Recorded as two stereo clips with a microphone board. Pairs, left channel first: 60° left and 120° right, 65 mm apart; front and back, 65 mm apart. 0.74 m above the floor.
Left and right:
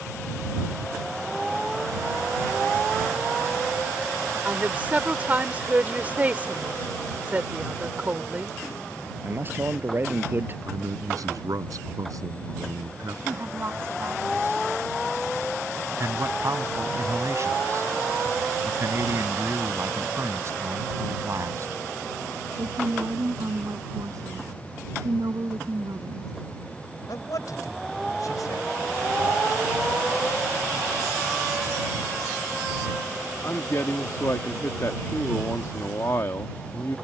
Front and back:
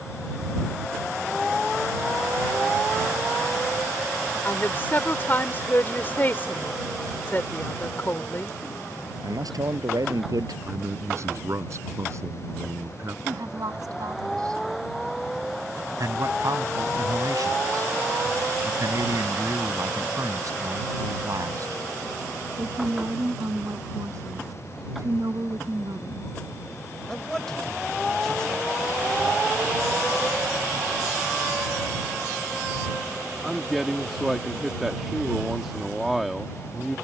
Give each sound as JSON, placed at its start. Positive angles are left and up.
{"t": 4.5, "sound": "a woman speaking", "azimuth_deg": -55}
{"t": 9.2, "sound": "a man speaking", "azimuth_deg": -175}
{"t": 10.7, "sound": "a man speaking", "azimuth_deg": -145}
{"t": 13.2, "sound": "a woman speaking", "azimuth_deg": -170}
{"t": 16.0, "sound": "a man speaking", "azimuth_deg": -160}
{"t": 22.6, "sound": "a woman speaking", "azimuth_deg": -150}
{"t": 27.1, "sound": "a man speaking", "azimuth_deg": 80}
{"t": 33.4, "sound": "a man speaking", "azimuth_deg": 95}